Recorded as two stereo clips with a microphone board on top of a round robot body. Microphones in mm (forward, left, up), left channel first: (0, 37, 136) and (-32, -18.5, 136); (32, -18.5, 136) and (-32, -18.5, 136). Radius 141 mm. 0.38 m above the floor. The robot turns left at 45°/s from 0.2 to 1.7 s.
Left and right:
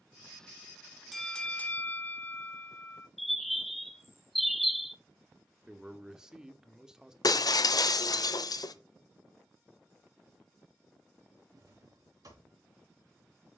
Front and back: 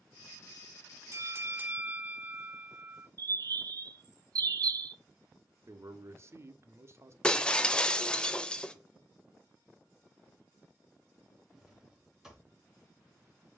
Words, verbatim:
They were received most hospitals.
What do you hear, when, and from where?
1.1 s a bell: 145° left, 0.8 m; by 3.1 s 120° left, 0.8 m
3.2 s a bird: 150° left, 0.6 m
5.7 s a man speaking: 165° left, 1.4 m
7.2 s breaking glass: 75° left, 0.8 m
11.5 s a drawer: 100° right, 2.5 m